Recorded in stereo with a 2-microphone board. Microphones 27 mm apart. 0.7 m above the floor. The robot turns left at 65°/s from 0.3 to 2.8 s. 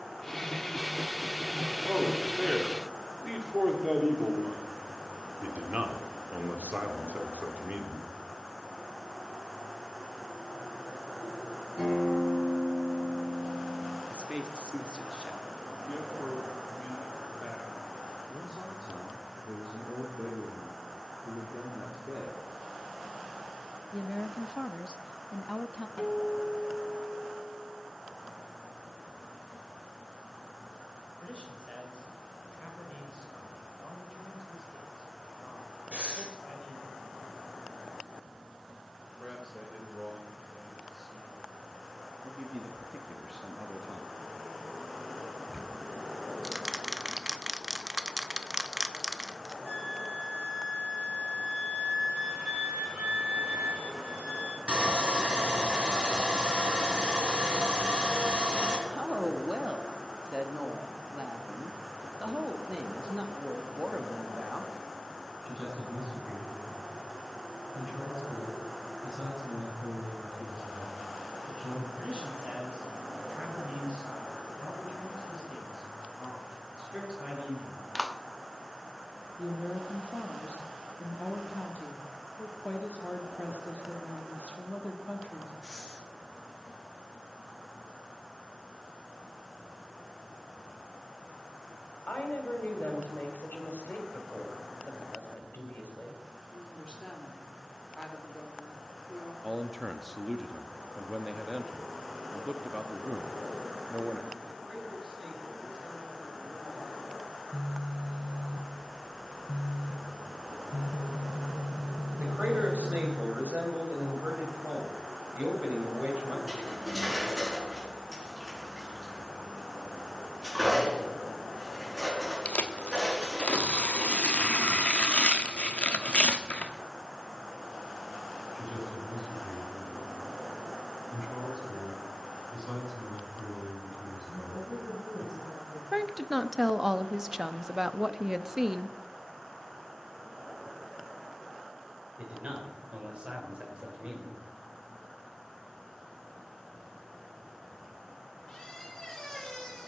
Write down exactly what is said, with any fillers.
Oh, there. Lead forth that evil one. It did not, unless silence had such meaning. His face seems to shadow. Give her me back. Once on a time, there was an old beggar who lived down that bed. The American farmers in our county. Tradition says traveler named Scott on returning to the States. Ah, six by the end. Perhaps I did wrong. I'll give you the particulars some other time. Said Nora, laughing. The whole thing is not worth worrying about. Suggested Mister Green. And Charles Wood, besides my authority over to his law, the child tradition says traveler named Scott now returns to the States, armed, stripped by the Indian. The American farmers in our county were quite as hard pressed as their neighbors from other countries. I never knew them to make such a mistake before, said dubiously. Understand, added the governor. All in turn saluted him, and when they had entered, and looked about the room, no one had greater state of the terrible The crater of Snæfell resembled an inverted cone, the opening of which might Frank did not tell all of his chums about what he had seen. It did not, unless silence had such meaning.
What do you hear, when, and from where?
1.8 s a man speaking: 100° right, 2 m; by 4.7 s 160° right, 2 m
5.4 s a man speaking: 65° right (ahead or behind), 1.5 m
11.8 s a guitar: 70° right (ahead or behind), 8.5 m
14.1 s a man speaking: 40° right (ahead or behind), 1.1 m
15.8 s a man speaking: 30° left (ahead or behind), 1.5 m
18.3 s a man speaking: 25° left (ahead or behind), 1.7 m
23.9 s a woman speaking: 35° left (ahead or behind), 0.6 m
26.0 s a guitar: 35° left (ahead or behind), 2 m
31.2 s a man speaking: 35° left (ahead or behind), 2.5 m
35.9 s breathing: 50° right (ahead or behind), 2.5 m
39.2 s a man speaking: 10° left (ahead or behind), 2.5 m
42.2 s a man speaking: 35° right (ahead or behind), 1.0 m
45.5 s ticking: 25° right (ahead or behind), 0.8 m
49.6 s a flute: 75° right (ahead or behind), 9.5 m
54.7 s sawing: 40° right (ahead or behind), 2.5 m
58.9 s a woman speaking: 45° right (ahead or behind), 1.2 m
65.5 s a man speaking: 25° right (ahead or behind), 7.5 m
72.0 s a man speaking: 50° right (ahead or behind), 6.5 m
78.0 s a clap: 5° left (ahead or behind), 0.7 m
79.4 s a woman speaking: 55° left (ahead or behind), 1.4 m
85.6 s breathing: 5° left (ahead or behind), 6 m
92.1 s a woman speaking: 80° left, 3.5 m
96.5 s a woman speaking: 35° left (ahead or behind), 2.5 m
99.4 s a man speaking: 30° right (ahead or behind), 0.9 m
104.5 s a man speaking: 50° right (ahead or behind), 5.5 m
107.5 s a phone buzzing: 35° left (ahead or behind), 1.1 m
112.2 s a man speaking: 75° right (ahead or behind), 3.5 m
116.5 s cutlery clinking: 10° left (ahead or behind), 5.5 m
122.5 s tearing paper: 55° left (ahead or behind), 0.9 m
128.6 s a man speaking: 25° left (ahead or behind), 5 m
134.3 s a woman speaking: 45° right (ahead or behind), 6.5 m
135.9 s a woman speaking: 20° right (ahead or behind), 0.6 m
142.2 s a man speaking: 45° right (ahead or behind), 3.5 m
148.5 s a squeak: 20° left (ahead or behind), 5 m